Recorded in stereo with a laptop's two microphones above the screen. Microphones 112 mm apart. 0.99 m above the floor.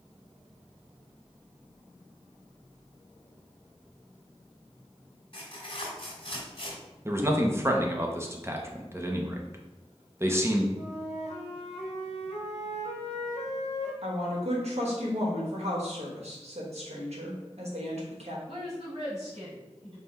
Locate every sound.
5.3 s tearing paper: 50° left (ahead or behind), 1.6 m
7.0 s a man speaking: 25° right (ahead or behind), 0.7 m
10.8 s a flute: 75° left (ahead or behind), 1.5 m
14.0 s a woman speaking: 70° right (ahead or behind), 1.4 m
18.5 s a woman speaking: 70° right (ahead or behind), 2 m